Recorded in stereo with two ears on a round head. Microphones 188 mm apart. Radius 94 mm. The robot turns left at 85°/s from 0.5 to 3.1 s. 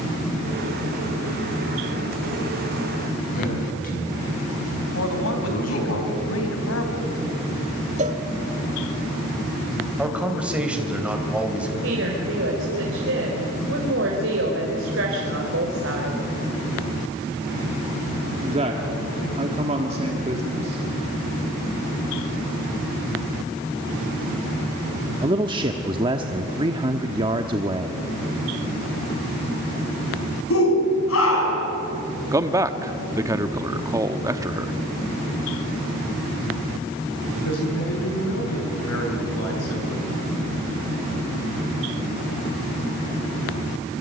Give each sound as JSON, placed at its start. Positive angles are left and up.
{"t": 3.3, "sound": "a man speaking", "side_deg": 45, "distance_m": 6.5}
{"t": 5.0, "sound": "a man speaking", "side_deg": 75, "distance_m": 4.0}
{"t": 8.0, "sound": "a cowbell", "side_deg": -35, "distance_m": 1.5}
{"t": 10.0, "sound": "a man speaking", "side_deg": -5, "distance_m": 3.0}
{"t": 11.8, "sound": "a woman speaking", "side_deg": -60, "distance_m": 3.5}
{"t": 18.4, "sound": "a woman speaking", "side_deg": -30, "distance_m": 1.8}
{"t": 25.2, "sound": "a man speaking", "side_deg": -20, "distance_m": 1.0}
{"t": 30.5, "sound": "a shout", "side_deg": 70, "distance_m": 5.0}
{"t": 32.3, "sound": "a man speaking", "side_deg": -15, "distance_m": 1.2}
{"t": 37.3, "sound": "a man speaking", "side_deg": 85, "distance_m": 7.5}